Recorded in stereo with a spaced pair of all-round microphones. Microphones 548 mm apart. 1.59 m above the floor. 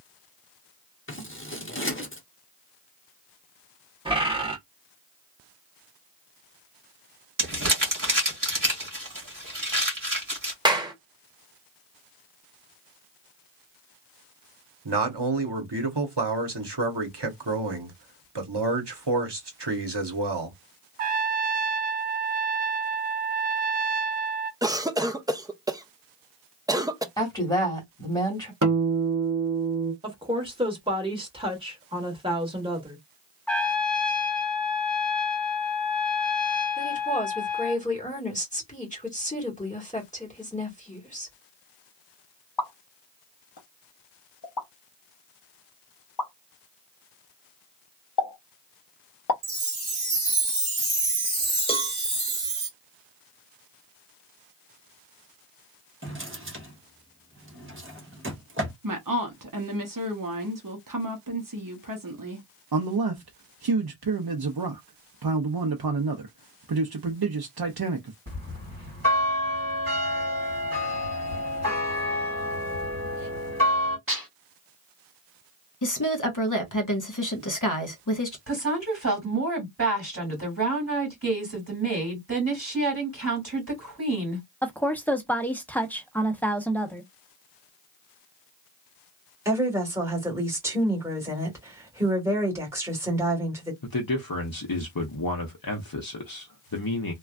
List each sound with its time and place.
1.1 s scissors: 20° left (ahead or behind), 0.9 m
4.0 s a bird: 10° right (ahead or behind), 1.2 m
7.4 s crumpling: 35° right (ahead or behind), 1.5 m
10.7 s a clap: 10° right (ahead or behind), 0.8 m
14.8 s a man speaking: 45° right (ahead or behind), 1.2 m
21.0 s a trumpet: 80° right, 0.5 m
24.6 s a cough: 5° right (ahead or behind), 0.5 m
27.2 s a woman speaking: 5° left (ahead or behind), 2 m
28.6 s a guitar: 35° right (ahead or behind), 1.3 m
30.0 s a woman speaking: 10° right (ahead or behind), 1.5 m
33.5 s a trumpet: centre (ahead or behind), 0.6 m
36.8 s a woman speaking: 15° left (ahead or behind), 1.9 m
42.6 s a pop: 45° left (ahead or behind), 0.7 m
49.4 s a chime: 40° right (ahead or behind), 1.0 m
51.7 s a cowbell: 10° left (ahead or behind), 0.7 m
56.0 s a drawer: 20° right (ahead or behind), 1.0 m
58.8 s a woman speaking: 35° right (ahead or behind), 0.8 m
62.7 s a man speaking: 45° right (ahead or behind), 0.5 m
68.3 s a bell: 25° right (ahead or behind), 2 m
74.1 s dishes clattering: 25° right (ahead or behind), 1.5 m
75.8 s a woman speaking: 35° left (ahead or behind), 1.2 m
78.5 s a woman speaking: 25° right (ahead or behind), 2 m
84.6 s a woman speaking: 5° left (ahead or behind), 0.8 m
89.5 s a woman speaking: 5° right (ahead or behind), 1.9 m
93.8 s a man speaking: 40° left (ahead or behind), 0.6 m